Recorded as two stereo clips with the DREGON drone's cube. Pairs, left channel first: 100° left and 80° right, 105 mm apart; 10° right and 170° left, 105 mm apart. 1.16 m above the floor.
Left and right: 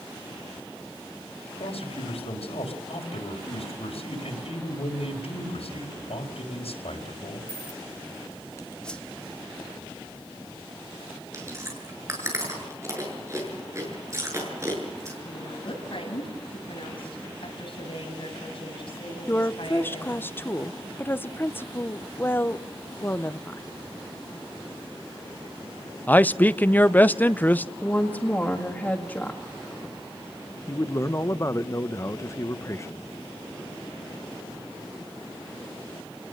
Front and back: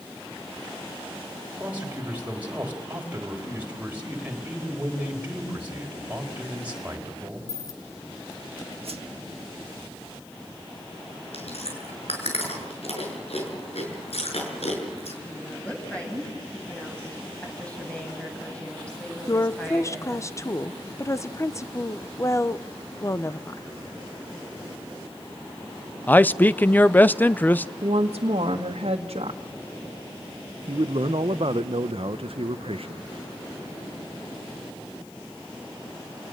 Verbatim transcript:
Prosecutors themselves often refuse to proceed, and even when they do proceed, often in spite of all. You're a first-class tool, but as a principal, well, well, never mind. I speak in your best interest. Once more, her head dropped. He would learn all about it, no doubt, if he were patient.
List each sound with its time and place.
1.6 s a man speaking: 95° left, 4.5 m
7.5 s a dropped coin: 40° left, 3 m
8.8 s a whoosh: straight behind, 1.7 m
11.3 s chewing: 20° right, 6.5 m
15.2 s a woman speaking: 65° left, 9 m
19.3 s a woman speaking: 40° left, 0.8 m
26.1 s a man speaking: 45° left, 0.6 m
27.8 s a woman speaking: 175° left, 1.7 m
30.7 s a man speaking: 155° left, 0.8 m